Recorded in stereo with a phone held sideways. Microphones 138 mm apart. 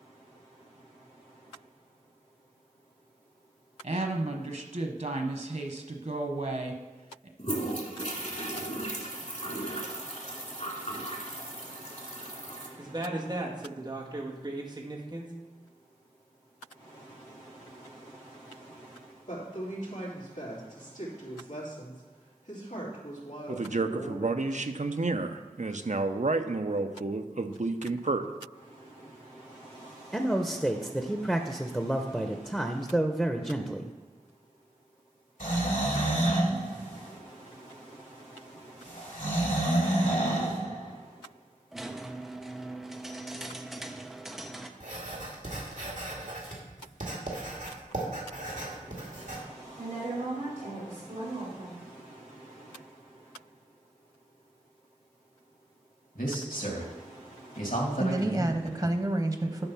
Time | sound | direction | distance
3.8 | a woman speaking | 60° right (ahead or behind) | 1.0 m
7.4 | a toilet flushing | 55° left (ahead or behind) | 1.8 m
12.8 | a man speaking | 30° right (ahead or behind) | 1.7 m
19.3 | a woman speaking | 65° left (ahead or behind) | 3 m
23.5 | a man speaking | 60° right (ahead or behind) | 0.6 m
30.1 | a man speaking | 5° left (ahead or behind) | 0.6 m
35.4 | snoring | 70° left (ahead or behind) | 2.5 m
41.7 | a squeak | centre (ahead or behind) | 0.6 m
44.8 | writing | 70° right (ahead or behind) | 2 m
49.8 | a woman speaking | 70° right (ahead or behind) | 4 m
56.1 | a man speaking | 80° left | 2.5 m
58.0 | a woman speaking | 25° right (ahead or behind) | 0.6 m